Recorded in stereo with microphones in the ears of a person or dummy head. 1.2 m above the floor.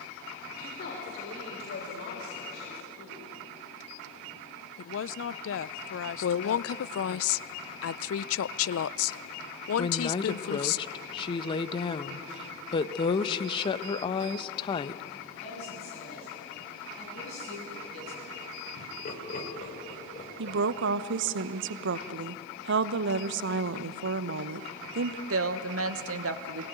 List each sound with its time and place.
0.6 s a woman speaking: 55° left (ahead or behind), 3 m; by 3.3 s 80° left, 4.5 m
4.8 s a woman speaking: 65° left (ahead or behind), 0.5 m
6.2 s a woman speaking: 70° left (ahead or behind), 0.5 m
9.8 s a woman speaking: 30° left (ahead or behind), 0.8 m
15.4 s a woman speaking: 40° left (ahead or behind), 8 m
18.8 s laughter: 50° left (ahead or behind), 6 m
20.4 s a woman speaking: 65° right (ahead or behind), 0.9 m
25.3 s a woman speaking: 70° right (ahead or behind), 0.9 m